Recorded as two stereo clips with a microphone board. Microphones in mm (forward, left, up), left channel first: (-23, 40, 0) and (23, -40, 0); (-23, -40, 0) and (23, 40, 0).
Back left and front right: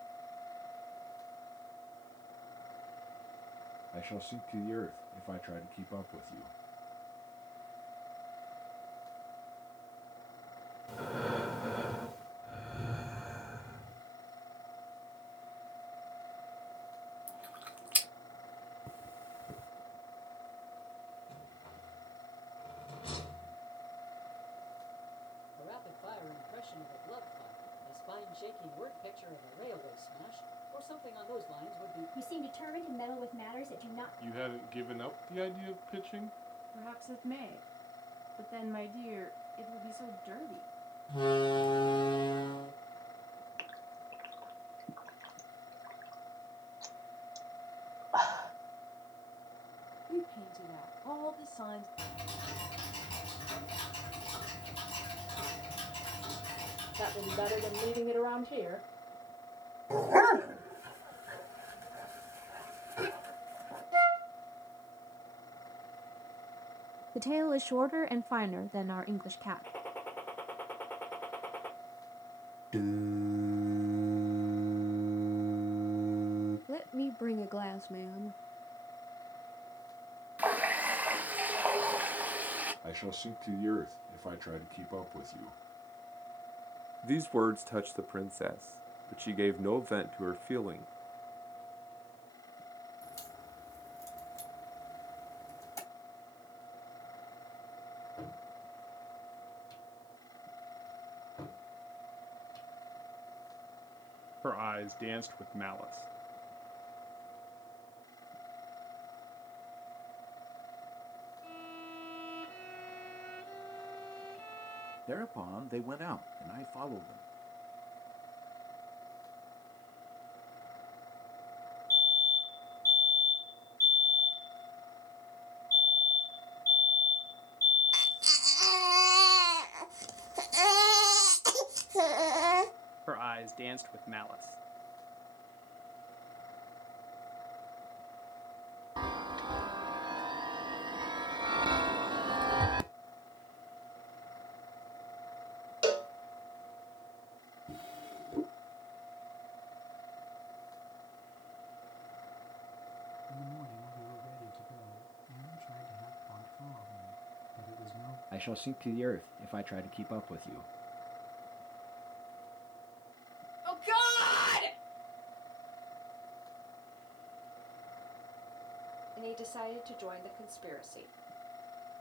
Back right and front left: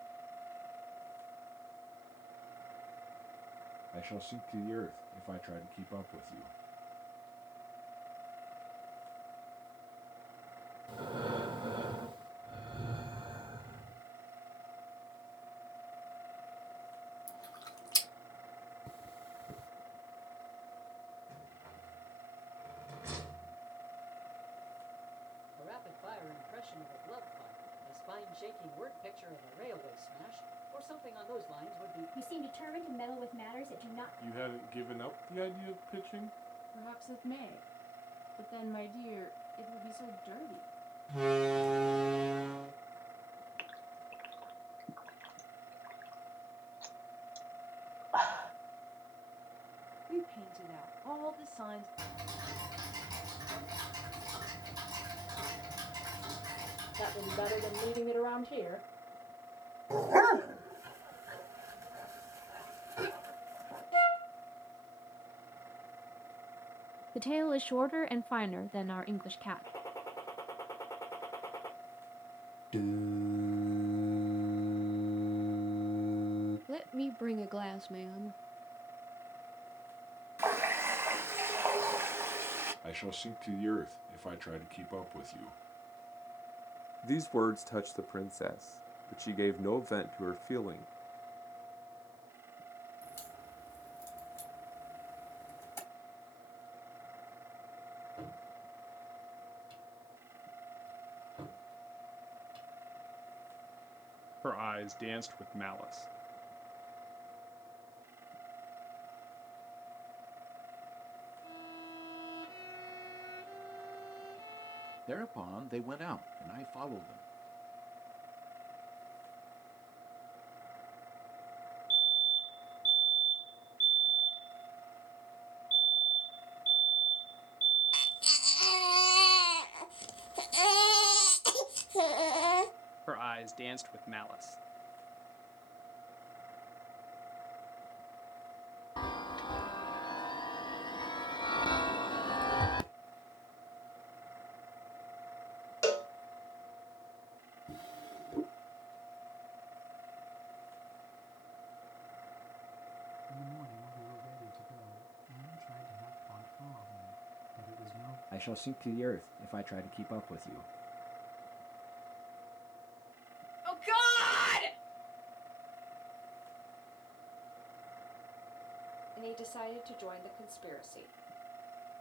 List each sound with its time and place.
3.9 s a man speaking: 90° left, 1.3 m
10.9 s breathing: 30° left, 1.2 m
17.3 s chewing: 125° right, 1.5 m
18.9 s cutlery clinking: 130° right, 1.4 m
21.3 s a rattle: 120° left, 3.5 m
25.6 s a man speaking: 140° left, 2.5 m
32.1 s a woman speaking: 175° left, 3.5 m
34.2 s a man speaking: 130° right, 1.3 m
36.7 s a woman speaking: 120° right, 1.6 m
41.1 s a door slam: 145° left, 1.2 m
43.6 s a gasp: 5° right, 1.2 m
50.1 s a woman speaking: 135° left, 1.6 m
52.0 s ticking: 105° left, 4 m
57.0 s a woman speaking: 105° right, 3 m
59.9 s a dog barking: straight ahead, 1.5 m
63.9 s a flute: 100° right, 0.9 m
67.2 s a woman speaking: 60° right, 0.6 m
69.6 s a gunshot: 170° right, 1.5 m
72.7 s singing: 115° right, 1.8 m
76.7 s a woman speaking: 140° left, 0.6 m
80.4 s a running tap: 5° left, 0.6 m
82.8 s a man speaking: 30° right, 1.7 m
87.0 s a man speaking: 110° right, 0.6 m
93.0 s a crack: straight behind, 3.5 m
98.2 s a cupboard door: 80° left, 2.5 m
104.4 s a man speaking: 25° right, 0.5 m
111.4 s a violin: 170° right, 3 m
115.1 s a man speaking: 20° right, 0.7 m
121.9 s a fire alarm: 170° left, 4 m
127.9 s a baby crying: 110° right, 0.7 m
133.1 s a man speaking: 35° right, 0.6 m
139.0 s a chime: 90° right, 0.5 m
145.8 s a cowbell: 70° right, 2 m
147.7 s a drawer: 80° right, 2.5 m
153.3 s a man speaking: 105° left, 4 m
158.3 s a man speaking: 115° right, 0.6 m
163.7 s a shout: 160° left, 2.5 m
169.2 s a woman speaking: 95° right, 3 m